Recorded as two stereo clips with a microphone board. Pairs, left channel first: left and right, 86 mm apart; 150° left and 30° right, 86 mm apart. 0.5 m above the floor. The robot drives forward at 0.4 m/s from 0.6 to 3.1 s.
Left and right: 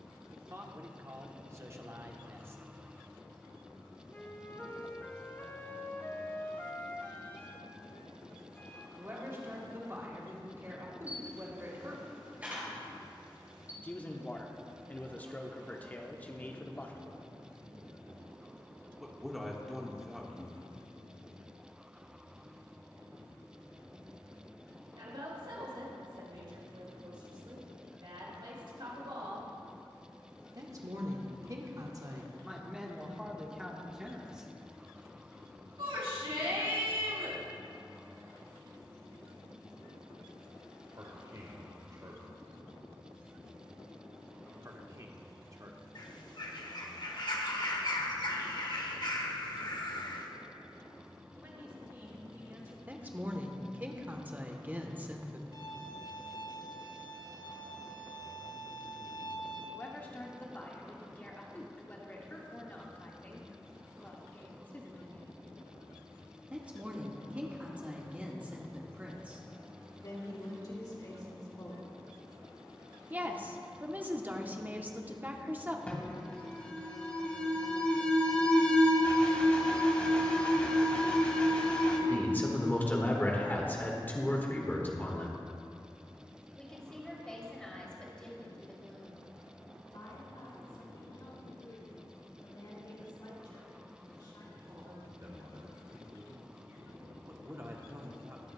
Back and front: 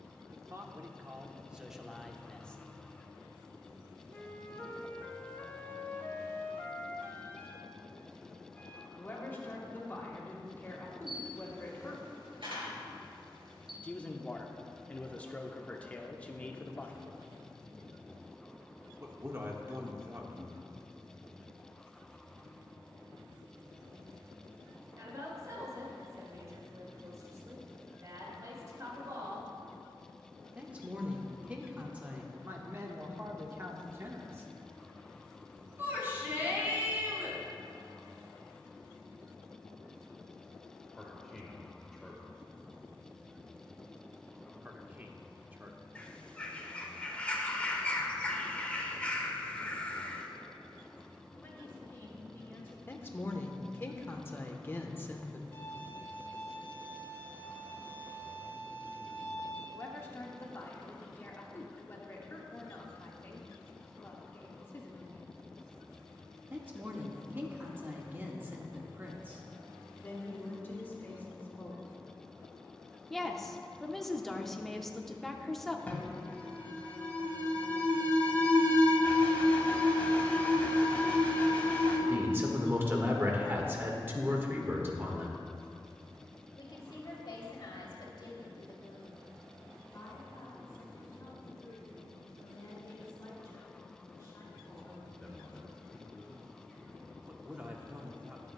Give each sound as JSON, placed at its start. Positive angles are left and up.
{"t": 0.3, "sound": "a man speaking", "azimuth_deg": -55, "distance_m": 0.8}
{"t": 4.1, "sound": "a flute", "azimuth_deg": 120, "distance_m": 0.7}
{"t": 9.0, "sound": "a woman speaking", "azimuth_deg": -145, "distance_m": 2.0}
{"t": 11.1, "sound": "a camera shutter", "azimuth_deg": -20, "distance_m": 4.0}
{"t": 13.8, "sound": "a man speaking", "azimuth_deg": 115, "distance_m": 0.7}
{"t": 19.0, "sound": "a man speaking", "azimuth_deg": 0, "distance_m": 1.1}
{"t": 25.0, "sound": "a woman speaking", "azimuth_deg": -75, "distance_m": 3.0}
{"t": 30.6, "sound": "a woman speaking", "azimuth_deg": -95, "distance_m": 1.0}
{"t": 32.4, "sound": "a man speaking", "azimuth_deg": -15, "distance_m": 1.0}
{"t": 35.8, "sound": "a shout", "azimuth_deg": -95, "distance_m": 4.0}
{"t": 40.9, "sound": "a man speaking", "azimuth_deg": -125, "distance_m": 1.4}
{"t": 44.6, "sound": "a man speaking", "azimuth_deg": -90, "distance_m": 1.0}
{"t": 46.0, "sound": "a bird", "azimuth_deg": 80, "distance_m": 1.0}
{"t": 51.3, "sound": "a woman speaking", "azimuth_deg": -145, "distance_m": 2.5}
{"t": 52.9, "sound": "a woman speaking", "azimuth_deg": -155, "distance_m": 1.0}
{"t": 55.5, "sound": "a violin", "azimuth_deg": 85, "distance_m": 3.5}
{"t": 59.7, "sound": "a woman speaking", "azimuth_deg": 135, "distance_m": 1.2}
{"t": 66.5, "sound": "a woman speaking", "azimuth_deg": -45, "distance_m": 1.2}
{"t": 70.0, "sound": "a woman speaking", "azimuth_deg": 95, "distance_m": 1.5}
{"t": 73.1, "sound": "a woman speaking", "azimuth_deg": -130, "distance_m": 0.8}
{"t": 75.9, "sound": "an alarm", "azimuth_deg": 135, "distance_m": 1.6}
{"t": 82.1, "sound": "a man speaking", "azimuth_deg": 25, "distance_m": 1.3}
{"t": 86.6, "sound": "a woman speaking", "azimuth_deg": 170, "distance_m": 2.5}
{"t": 89.9, "sound": "a woman speaking", "azimuth_deg": 100, "distance_m": 3.5}
{"t": 94.5, "sound": "a man speaking", "azimuth_deg": -135, "distance_m": 1.6}
{"t": 97.3, "sound": "a man speaking", "azimuth_deg": -80, "distance_m": 0.8}